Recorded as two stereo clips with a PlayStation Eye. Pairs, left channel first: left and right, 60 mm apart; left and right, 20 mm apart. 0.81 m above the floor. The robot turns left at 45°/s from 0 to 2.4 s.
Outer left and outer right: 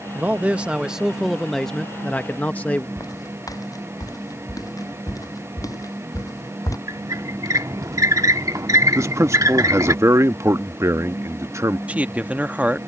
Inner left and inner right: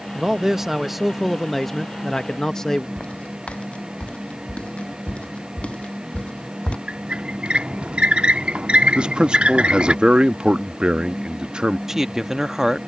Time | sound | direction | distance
0.1 | a man speaking | 125° right | ?
3.0 | footsteps | 85° left | ?
6.9 | a squeak | 75° right (ahead or behind) | ?
8.9 | a man speaking | 55° right (ahead or behind) | ?
11.9 | a man speaking | 25° right (ahead or behind) | ?